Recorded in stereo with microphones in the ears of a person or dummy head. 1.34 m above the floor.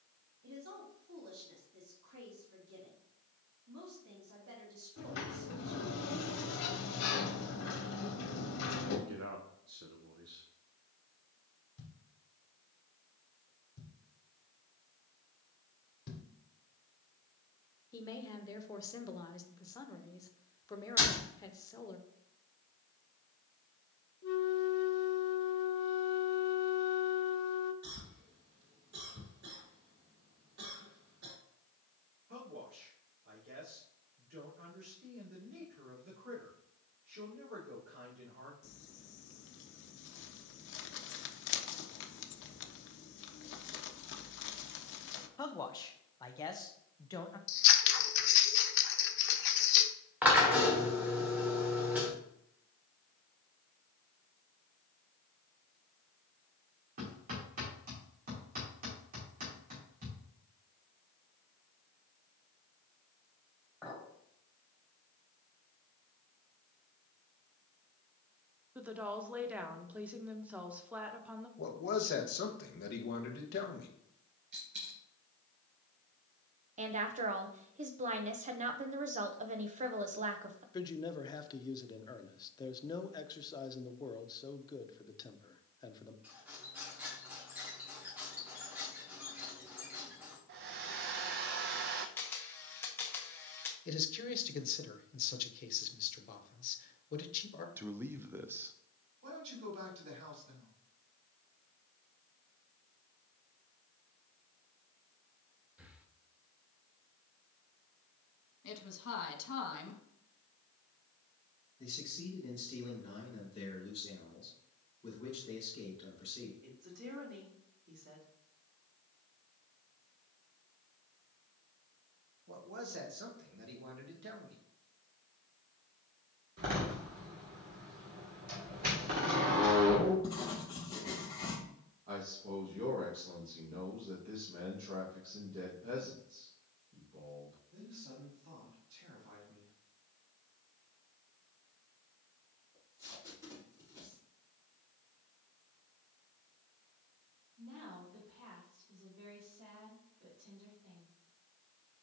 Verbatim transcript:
It is all foolishness, this craze for giving. Most things are better destroyed so that you can get them. Get out, said a voice. He may have therefore symbolized the sun rays, for Miracle had solar. Hugwash, I guess, don't understand the nature of the critter. She'll never go kind in heart. Hugwash, I guess, don't. The dolls lay down, placing themselves flat upon the floor. What was that something that he wanted to tell me? And after all, his blindness had not been the result of any frivolous lack of... Could you never have to use it in earnest? There's no exercise in the world so good for the temper and for the... It is curious to consider, in such a case as Mister Boffin's, what a cheap art... To relieve this. Why don't you go back to the house now? It was high time. They succeeded in stealing nine of their loose animals, with which they escaped unperceived. It's a tyranny, he said. What was that something that he wanted to tell me? I suppose your excellency knows that this man traffics in dead peasants, he bawled. Then a sudden thought terrified me. Now the past is a very sad but tender thing.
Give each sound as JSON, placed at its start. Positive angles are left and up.
{"t": 0.4, "sound": "a woman speaking", "side_deg": -80, "distance_m": 2.5}
{"t": 5.0, "sound": "a sliding door", "side_deg": 85, "distance_m": 1.9}
{"t": 9.1, "sound": "a man speaking", "side_deg": -70, "distance_m": 0.8}
{"t": 11.8, "sound": "a thud", "side_deg": 65, "distance_m": 1.8}
{"t": 17.9, "sound": "a woman speaking", "side_deg": 20, "distance_m": 0.9}
{"t": 21.0, "sound": "a door slam", "side_deg": -10, "distance_m": 2.5}
{"t": 24.2, "sound": "a flute", "side_deg": 55, "distance_m": 0.8}
{"t": 27.8, "sound": "a cough", "side_deg": -65, "distance_m": 2.5}
{"t": 32.3, "sound": "a man speaking", "side_deg": -65, "distance_m": 3.5}
{"t": 38.6, "sound": "crumpling", "side_deg": 65, "distance_m": 1.0}
{"t": 45.4, "sound": "a man speaking", "side_deg": 20, "distance_m": 0.7}
{"t": 47.5, "sound": "scissors", "side_deg": 65, "distance_m": 1.0}
{"t": 50.2, "sound": "a drill", "side_deg": -5, "distance_m": 1.5}
{"t": 57.0, "sound": "hammering", "side_deg": -45, "distance_m": 3.5}
{"t": 63.8, "sound": "a clink", "side_deg": 0, "distance_m": 4.0}
{"t": 68.8, "sound": "a woman speaking", "side_deg": -5, "distance_m": 0.8}
{"t": 71.6, "sound": "a man speaking", "side_deg": 60, "distance_m": 1.4}
{"t": 74.5, "sound": "a dropped coin", "side_deg": -60, "distance_m": 3.0}
{"t": 76.8, "sound": "a woman speaking", "side_deg": -40, "distance_m": 0.7}
{"t": 80.7, "sound": "a man speaking", "side_deg": 25, "distance_m": 0.7}
{"t": 86.2, "sound": "cutlery clinking", "side_deg": -5, "distance_m": 1.5}
{"t": 90.5, "sound": "a hair dryer", "side_deg": -60, "distance_m": 0.6}
{"t": 92.2, "sound": "a camera shutter", "side_deg": 15, "distance_m": 0.9}
{"t": 93.8, "sound": "a man speaking", "side_deg": 45, "distance_m": 0.9}
{"t": 97.8, "sound": "a man speaking", "side_deg": -15, "distance_m": 0.6}
{"t": 99.2, "sound": "a man speaking", "side_deg": -65, "distance_m": 3.5}
{"t": 105.8, "sound": "breathing", "side_deg": -5, "distance_m": 0.6}
{"t": 108.6, "sound": "a woman speaking", "side_deg": 75, "distance_m": 1.7}
{"t": 111.8, "sound": "a man speaking", "side_deg": 30, "distance_m": 4.0}
{"t": 116.6, "sound": "a woman speaking", "side_deg": -55, "distance_m": 2.5}
{"t": 122.5, "sound": "a man speaking", "side_deg": -55, "distance_m": 1.4}
{"t": 126.6, "sound": "a door slam", "side_deg": -45, "distance_m": 1.9}
{"t": 130.2, "sound": "writing", "side_deg": 20, "distance_m": 1.0}
{"t": 132.1, "sound": "a man speaking", "side_deg": -40, "distance_m": 1.6}
{"t": 137.7, "sound": "a man speaking", "side_deg": -80, "distance_m": 2.5}
{"t": 142.7, "sound": "tape being pulled", "side_deg": -15, "distance_m": 3.0}
{"t": 147.6, "sound": "a woman speaking", "side_deg": -65, "distance_m": 3.0}